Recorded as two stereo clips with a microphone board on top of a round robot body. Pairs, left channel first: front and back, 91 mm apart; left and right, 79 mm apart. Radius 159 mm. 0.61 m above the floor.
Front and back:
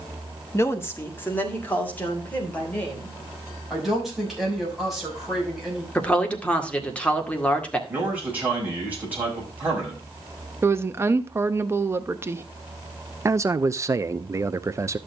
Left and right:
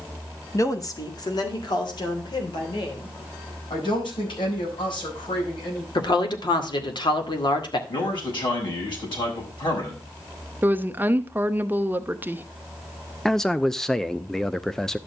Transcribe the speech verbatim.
No one speaks, and then he calls John Pym by name. I don't think any of us are craving any... Rapalli deposited a tolerably large bet. Nor is the Chinese the type of permanent. It was an unpardonable liberty. As I was saying, the other professor,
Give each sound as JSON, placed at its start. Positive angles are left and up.
{"t": 0.5, "sound": "a woman speaking", "azimuth_deg": 55, "distance_m": 1.8}
{"t": 3.7, "sound": "a woman speaking", "azimuth_deg": 90, "distance_m": 6.5}
{"t": 6.0, "sound": "a woman speaking", "azimuth_deg": 75, "distance_m": 2.0}
{"t": 7.9, "sound": "a man speaking", "azimuth_deg": 110, "distance_m": 5.5}
{"t": 10.6, "sound": "a woman speaking", "azimuth_deg": -140, "distance_m": 1.0}
{"t": 13.2, "sound": "a man speaking", "azimuth_deg": 170, "distance_m": 0.6}